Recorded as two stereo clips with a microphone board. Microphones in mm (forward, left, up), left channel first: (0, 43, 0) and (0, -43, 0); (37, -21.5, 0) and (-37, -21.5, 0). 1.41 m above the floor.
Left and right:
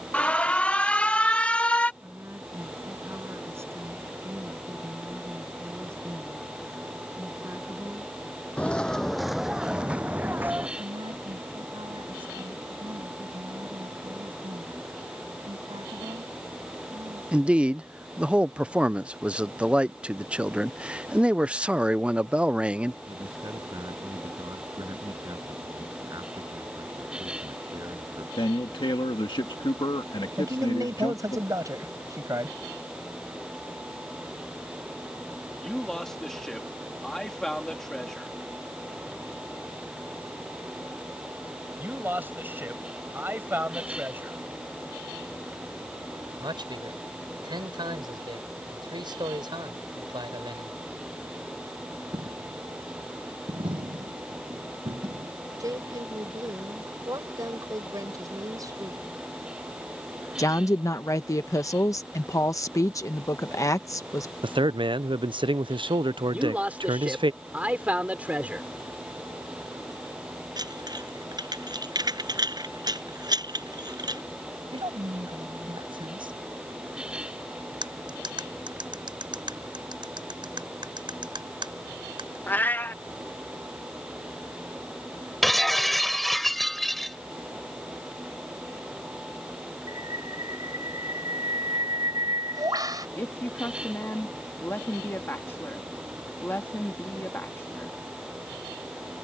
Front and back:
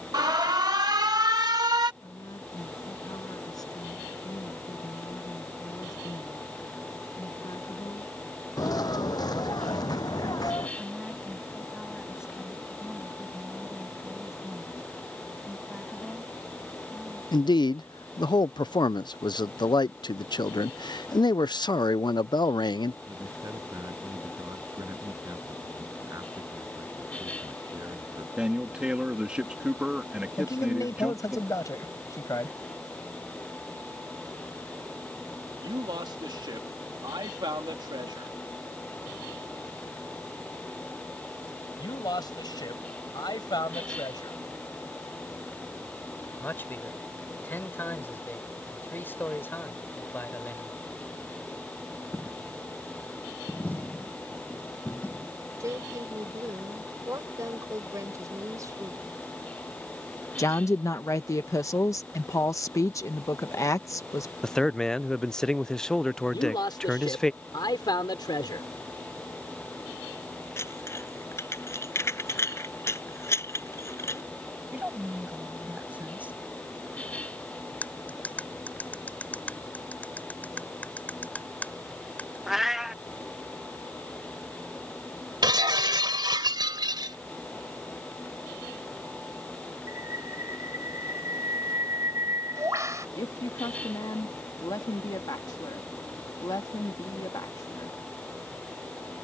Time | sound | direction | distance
0.1 | an alarm | 165° left | ?
2.0 | a woman speaking | 30° right | ?
8.6 | footsteps | 15° left | ?
10.8 | a woman speaking | 100° right | ?
17.3 | a man speaking | 15° right | ?
23.1 | a man speaking | 135° right | ?
28.4 | a man speaking | 105° left | ?
30.4 | a man speaking | 40° right | ?
35.6 | a man speaking | 175° left | ?
41.8 | a man speaking | 25° right | ?
46.4 | a man speaking | 65° right | ?
52.1 | a dropped coin | 70° right | ?
55.6 | a woman speaking | 135° right | ?
60.4 | a woman speaking | 40° left | ?
64.4 | a man speaking | 80° right | ?
66.3 | a man speaking | 20° right | ?
70.6 | dishes clattering | 55° right | ?
74.7 | a woman speaking | 110° right | ?
77.8 | cutlery clinking | 70° right | ?
82.5 | a cat meowing | 100° left | ?
85.4 | breaking glass | straight behind | ?
89.9 | a bird | 135° right | ?
93.2 | a woman speaking | 25° left | ?